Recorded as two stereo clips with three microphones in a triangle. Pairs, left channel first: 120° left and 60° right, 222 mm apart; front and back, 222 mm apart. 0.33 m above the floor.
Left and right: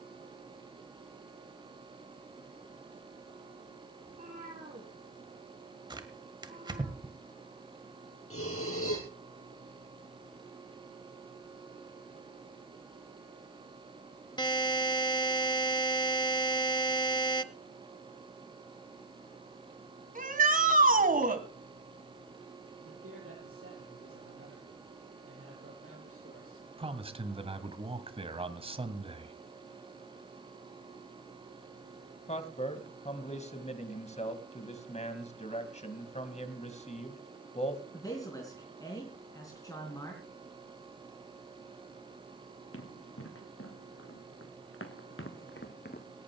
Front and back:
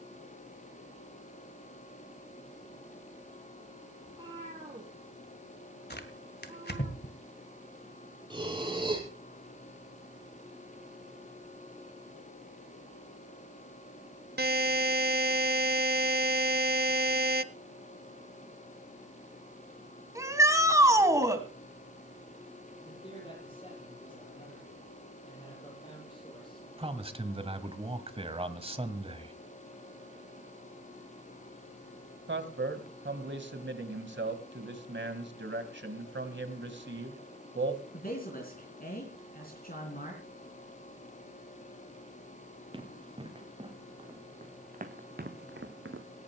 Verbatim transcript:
Promised him that I would walk there on a Sunday. Cuthbert, humbly submitting himself to this man's direction, from him received both. Basilisk, eh? asked John Mark.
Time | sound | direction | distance
4.0 | a cat meowing | 110° right | 6.5 m
5.9 | tearing paper | 5° left | 1.9 m
8.3 | breathing | 110° left | 3.5 m
14.4 | a buzzer | straight behind | 0.6 m
20.1 | a shout | 105° right | 3 m
22.8 | a man speaking | 70° right | 9.5 m
26.8 | a man speaking | 120° right | 1.6 m
32.3 | a man speaking | 170° left | 2.5 m
37.9 | a man speaking | 45° left | 3.5 m
42.7 | running footsteps | 115° left | 3.5 m